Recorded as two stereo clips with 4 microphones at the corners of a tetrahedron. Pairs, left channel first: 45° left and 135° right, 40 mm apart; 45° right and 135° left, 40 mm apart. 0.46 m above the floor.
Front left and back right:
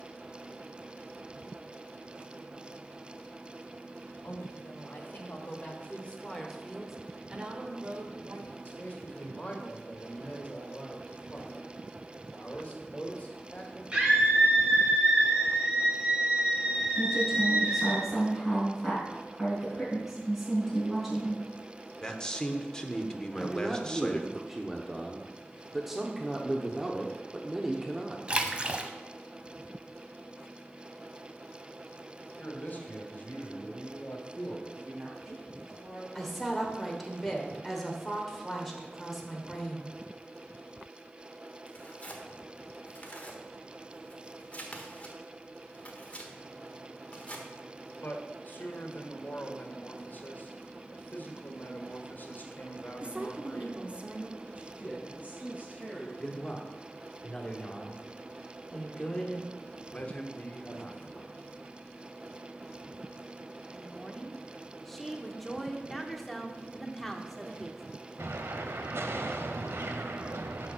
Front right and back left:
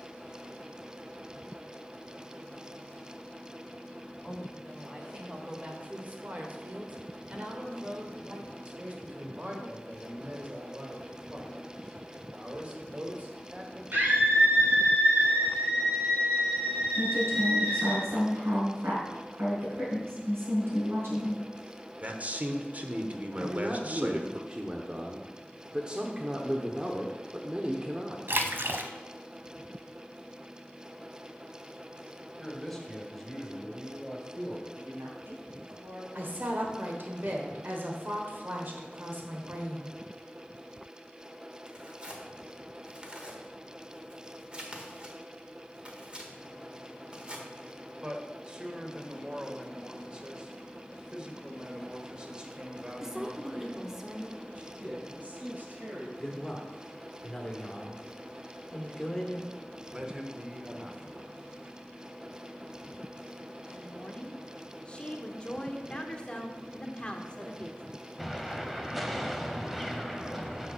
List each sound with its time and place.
4.2 s a woman speaking: 70° left, 3 m; by 8.6 s 165° right, 2 m
8.7 s a man speaking: 90° left, 2.0 m
13.9 s a scream: 160° left, 2.5 m
17.0 s a woman speaking: 140° left, 4.5 m
22.0 s a man speaking: 110° left, 0.9 m
23.4 s a man speaking: 150° left, 0.8 m
28.3 s a splash: 160° left, 0.7 m
32.4 s a man speaking: 35° left, 1.7 m
34.8 s a man speaking: 150° left, 2.5 m
36.1 s a woman speaking: 130° left, 1.3 m
41.7 s tearing paper: 85° left, 1.3 m
48.0 s a man speaking: 70° left, 1.3 m
53.0 s a woman speaking: 155° right, 1.1 m
54.4 s a man speaking: 175° left, 2.5 m
56.2 s a man speaking: 10° left, 1.5 m
59.9 s a man speaking: 75° left, 0.9 m
63.7 s a woman speaking: 35° right, 0.9 m
68.2 s an explosion: 140° right, 0.7 m